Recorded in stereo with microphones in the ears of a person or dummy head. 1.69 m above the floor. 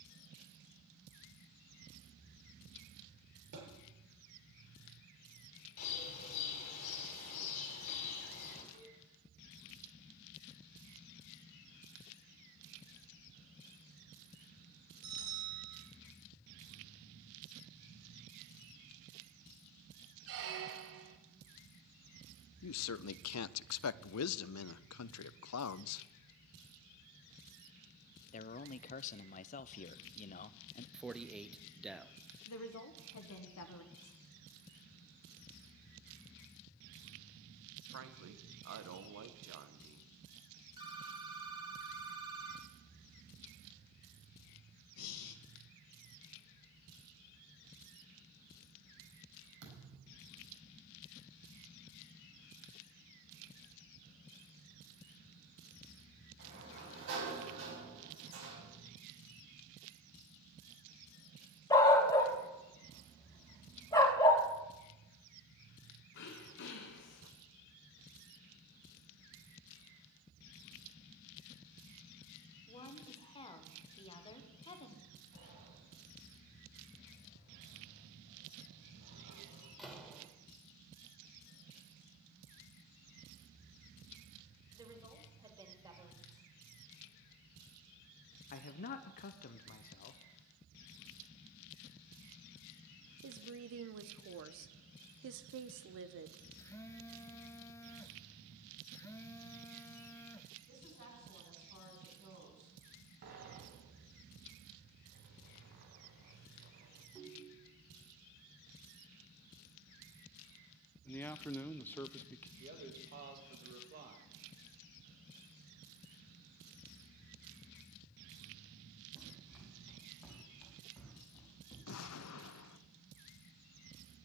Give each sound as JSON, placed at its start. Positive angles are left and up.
{"t": 3.5, "sound": "a thud", "side_deg": -70, "distance_m": 8.0}
{"t": 5.8, "sound": "a bird", "side_deg": 45, "distance_m": 3.0}
{"t": 8.7, "sound": "a cowbell", "side_deg": -60, "distance_m": 4.0}
{"t": 15.0, "sound": "a bell", "side_deg": -70, "distance_m": 7.0}
{"t": 20.3, "sound": "a squeak", "side_deg": -55, "distance_m": 1.0}
{"t": 22.6, "sound": "a man speaking", "side_deg": 80, "distance_m": 0.5}
{"t": 28.3, "sound": "a man speaking", "side_deg": 40, "distance_m": 0.5}
{"t": 30.9, "sound": "a man speaking", "side_deg": -5, "distance_m": 0.7}
{"t": 32.5, "sound": "a woman speaking", "side_deg": 80, "distance_m": 1.3}
{"t": 37.9, "sound": "a man speaking", "side_deg": -70, "distance_m": 1.5}
{"t": 40.8, "sound": "a phone ringing", "side_deg": -20, "distance_m": 1.4}
{"t": 45.0, "sound": "breathing", "side_deg": 80, "distance_m": 1.5}
{"t": 49.6, "sound": "a thud", "side_deg": -80, "distance_m": 5.0}
{"t": 56.4, "sound": "a sliding door", "side_deg": -65, "distance_m": 10.0}
{"t": 61.7, "sound": "a dog barking", "side_deg": 20, "distance_m": 2.5}
{"t": 66.1, "sound": "throat clearing", "side_deg": 60, "distance_m": 1.4}
{"t": 72.7, "sound": "a woman speaking", "side_deg": 30, "distance_m": 1.6}
{"t": 75.3, "sound": "a sliding door", "side_deg": -70, "distance_m": 9.0}
{"t": 79.8, "sound": "a door slam", "side_deg": 0, "distance_m": 2.5}
{"t": 84.7, "sound": "a woman speaking", "side_deg": -20, "distance_m": 2.5}
{"t": 88.5, "sound": "a man speaking", "side_deg": 45, "distance_m": 0.7}
{"t": 93.2, "sound": "a woman speaking", "side_deg": -55, "distance_m": 0.8}
{"t": 96.6, "sound": "a phone buzzing", "side_deg": 15, "distance_m": 0.6}
{"t": 100.7, "sound": "a woman speaking", "side_deg": -60, "distance_m": 9.5}
{"t": 103.2, "sound": "a sliding door", "side_deg": -40, "distance_m": 1.2}
{"t": 107.2, "sound": "a ringtone", "side_deg": -5, "distance_m": 1.3}
{"t": 111.0, "sound": "a man speaking", "side_deg": 10, "distance_m": 0.6}
{"t": 112.6, "sound": "a man speaking", "side_deg": -50, "distance_m": 2.5}
{"t": 119.2, "sound": "running footsteps", "side_deg": 0, "distance_m": 4.5}
{"t": 121.9, "sound": "an explosion", "side_deg": 75, "distance_m": 0.8}